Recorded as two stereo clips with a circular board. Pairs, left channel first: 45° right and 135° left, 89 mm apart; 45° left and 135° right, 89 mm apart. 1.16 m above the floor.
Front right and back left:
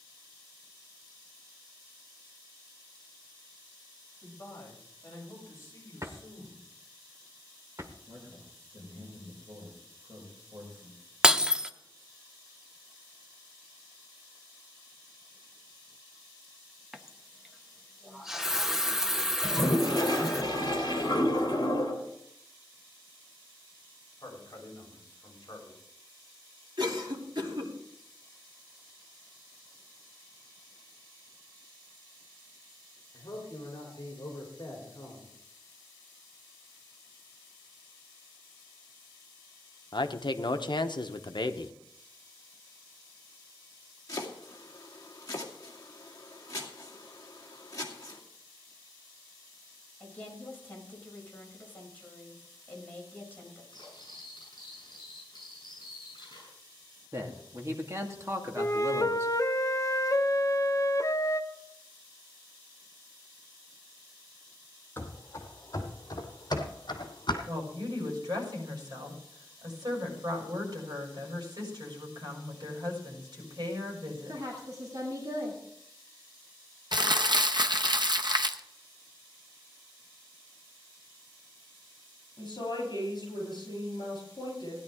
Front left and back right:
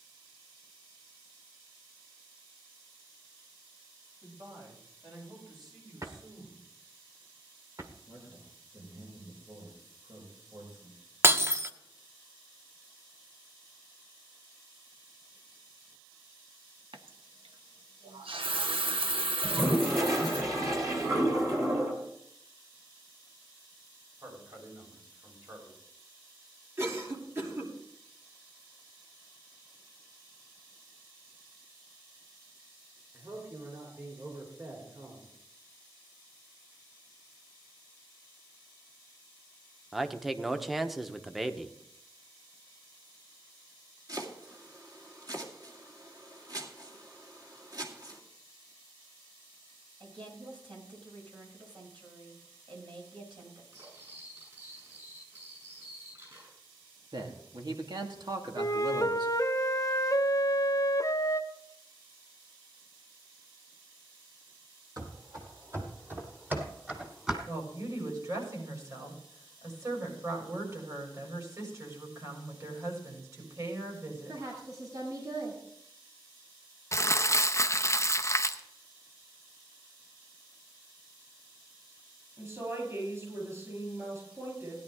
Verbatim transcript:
Goodbye, and I hope to see you soon. Markov, then handing the floor, croaked hoarsely. Part of cutting numbers from Charlie. I hope you are not being overfed, huh? I can take no chances with the baby. Again he was tempted to return to the sanctuary and make the attempt at growth. Then, when he began to talk about the willows, while Beauty was dressing herself, a servant brought word to her that her sisters would come with their husbands to pay her a visit. Perhaps this has done me good. And so I gazed where the Singing Mouse pointed,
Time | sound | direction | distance
4.2 | a man speaking | 115° right | 7.5 m
6.0 | a drawer | straight behind | 1.3 m
8.1 | a man speaking | straight behind | 5.5 m
11.2 | breaking glass | 155° right | 0.7 m
16.9 | a running tap | 140° right | 0.9 m
19.4 | a toilet flushing | 85° right | 3.5 m
24.2 | a man speaking | 95° right | 4.5 m
26.8 | a cough | 165° left | 3 m
33.1 | a man speaking | 85° right | 3.5 m
39.9 | a man speaking | 45° right | 0.9 m
44.1 | chopping | 95° right | 2.5 m
50.0 | a woman speaking | 115° right | 5 m
53.7 | cutlery clinking | 80° right | 8.5 m
57.1 | a man speaking | 170° right | 2 m
58.6 | a flute | straight ahead | 0.8 m
65.0 | running footsteps | 105° right | 1.9 m
67.5 | a woman speaking | 175° left | 6.5 m
74.3 | a woman speaking | straight behind | 3 m
76.9 | crumpling | 100° left | 0.8 m
82.4 | a woman speaking | 80° right | 9 m